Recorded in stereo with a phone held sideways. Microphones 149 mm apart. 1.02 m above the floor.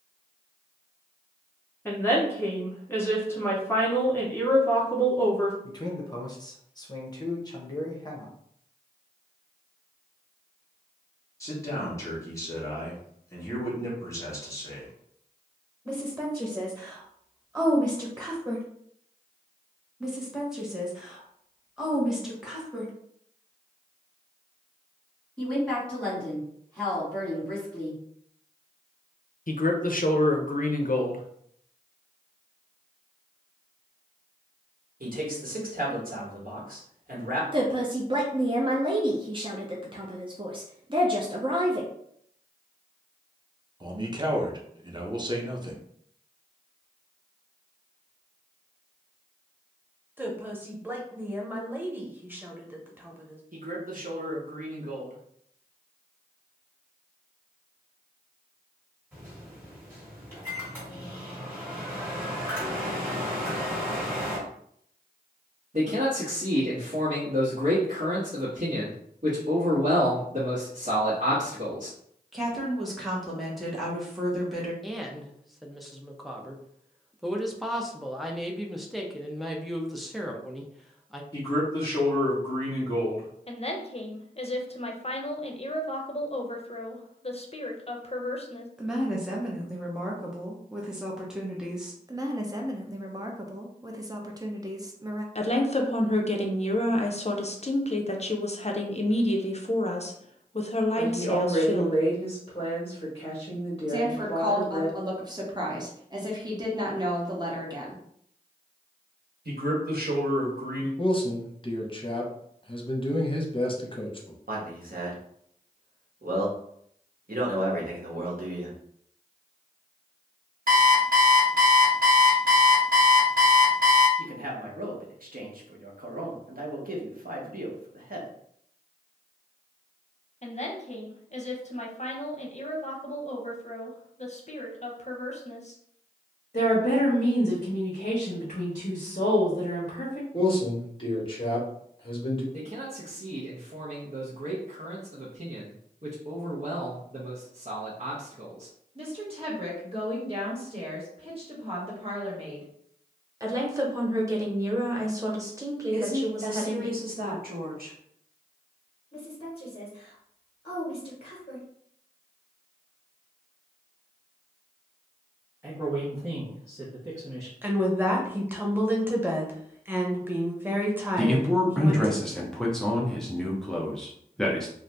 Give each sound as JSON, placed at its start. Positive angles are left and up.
{"t": 1.9, "sound": "a woman speaking", "side_deg": 15, "distance_m": 0.7}
{"t": 5.6, "sound": "a man speaking", "side_deg": 25, "distance_m": 0.8}
{"t": 11.4, "sound": "a man speaking", "side_deg": 20, "distance_m": 1.0}
{"t": 15.8, "sound": "a woman speaking", "side_deg": -20, "distance_m": 0.9}
{"t": 20.0, "sound": "a woman speaking", "side_deg": -5, "distance_m": 1.1}
{"t": 25.4, "sound": "a woman speaking", "side_deg": 5, "distance_m": 1.8}
{"t": 29.5, "sound": "a man speaking", "side_deg": 60, "distance_m": 0.5}
{"t": 35.0, "sound": "a man speaking", "side_deg": -60, "distance_m": 1.4}
{"t": 37.5, "sound": "a woman speaking", "side_deg": -30, "distance_m": 0.5}
{"t": 43.8, "sound": "a man speaking", "side_deg": -25, "distance_m": 0.6}
{"t": 50.2, "sound": "a woman speaking", "side_deg": -10, "distance_m": 0.7}
{"t": 53.5, "sound": "a man speaking", "side_deg": -60, "distance_m": 1.0}
{"t": 59.1, "sound": "a microwave", "side_deg": -10, "distance_m": 1.7}
{"t": 65.7, "sound": "a man speaking", "side_deg": -50, "distance_m": 1.1}
{"t": 72.3, "sound": "a woman speaking", "side_deg": 0, "distance_m": 1.1}
{"t": 74.8, "sound": "a woman speaking", "side_deg": 0, "distance_m": 0.5}
{"t": 81.3, "sound": "a man speaking", "side_deg": 25, "distance_m": 1.1}
{"t": 83.5, "sound": "a woman speaking", "side_deg": 40, "distance_m": 0.5}
{"t": 88.8, "sound": "a woman speaking", "side_deg": -5, "distance_m": 0.5}
{"t": 92.1, "sound": "a woman speaking", "side_deg": -25, "distance_m": 0.5}
{"t": 95.3, "sound": "a woman speaking", "side_deg": 45, "distance_m": 0.5}
{"t": 101.0, "sound": "a woman speaking", "side_deg": 35, "distance_m": 1.3}
{"t": 103.9, "sound": "a woman speaking", "side_deg": -25, "distance_m": 0.8}
{"t": 109.5, "sound": "a man speaking", "side_deg": -75, "distance_m": 0.9}
{"t": 111.0, "sound": "a man speaking", "side_deg": 35, "distance_m": 0.7}
{"t": 114.5, "sound": "a man speaking", "side_deg": -65, "distance_m": 1.1}
{"t": 120.7, "sound": "an alarm clock", "side_deg": -60, "distance_m": 0.7}
{"t": 124.2, "sound": "a man speaking", "side_deg": -65, "distance_m": 0.9}
{"t": 130.4, "sound": "a woman speaking", "side_deg": 45, "distance_m": 0.7}
{"t": 136.5, "sound": "a woman speaking", "side_deg": 50, "distance_m": 1.0}
{"t": 140.3, "sound": "a man speaking", "side_deg": 30, "distance_m": 1.2}
{"t": 142.5, "sound": "a man speaking", "side_deg": -45, "distance_m": 0.7}
{"t": 148.9, "sound": "a woman speaking", "side_deg": -35, "distance_m": 1.3}
{"t": 153.4, "sound": "a woman speaking", "side_deg": -20, "distance_m": 0.9}
{"t": 155.9, "sound": "a woman speaking", "side_deg": -65, "distance_m": 1.2}
{"t": 159.1, "sound": "a woman speaking", "side_deg": 35, "distance_m": 1.3}
{"t": 165.6, "sound": "a man speaking", "side_deg": -15, "distance_m": 0.9}
{"t": 167.6, "sound": "a woman speaking", "side_deg": -10, "distance_m": 0.7}
{"t": 171.2, "sound": "a man speaking", "side_deg": 5, "distance_m": 0.5}